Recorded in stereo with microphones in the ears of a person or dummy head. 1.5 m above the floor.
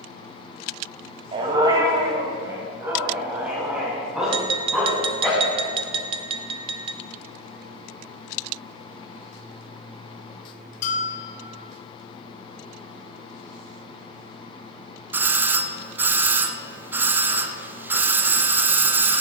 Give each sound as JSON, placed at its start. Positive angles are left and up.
{"t": 1.3, "sound": "a dog barking", "side_deg": -25, "distance_m": 2.0}
{"t": 4.3, "sound": "tapping", "side_deg": -35, "distance_m": 0.8}
{"t": 10.8, "sound": "a bell", "side_deg": 40, "distance_m": 1.7}
{"t": 15.1, "sound": "a doorbell", "side_deg": -15, "distance_m": 0.8}